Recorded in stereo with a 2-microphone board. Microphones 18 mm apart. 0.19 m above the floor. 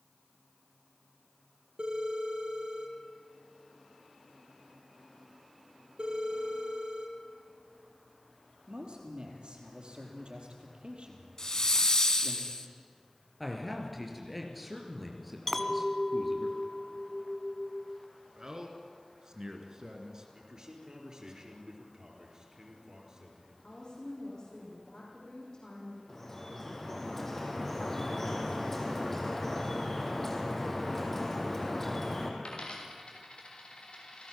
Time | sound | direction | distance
1.8 | a phone ringing | 70° right (ahead or behind) | 4.5 m
8.7 | a man speaking | 70° right (ahead or behind) | 5 m
11.4 | a hiss | 35° left (ahead or behind) | 1.4 m
13.4 | a man speaking | centre (ahead or behind) | 4 m
15.5 | a clink | 10° left (ahead or behind) | 0.9 m
18.4 | a man speaking | 35° right (ahead or behind) | 3 m
20.3 | a man speaking | 40° right (ahead or behind) | 4 m
23.6 | a woman speaking | 45° left (ahead or behind) | 9 m
26.1 | dripping | 15° left (ahead or behind) | 4 m
32.4 | a dropped coin | 85° left | 6.5 m